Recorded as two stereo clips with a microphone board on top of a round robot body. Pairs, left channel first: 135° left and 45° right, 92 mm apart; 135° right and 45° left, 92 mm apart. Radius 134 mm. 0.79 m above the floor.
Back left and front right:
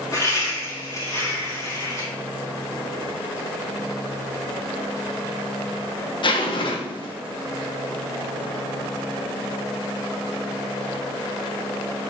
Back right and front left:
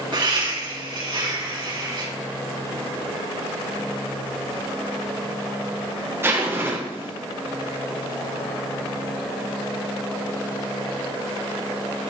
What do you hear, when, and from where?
0.1 s laughter: 80° left, 3 m
6.2 s a zipper: 110° left, 1.6 m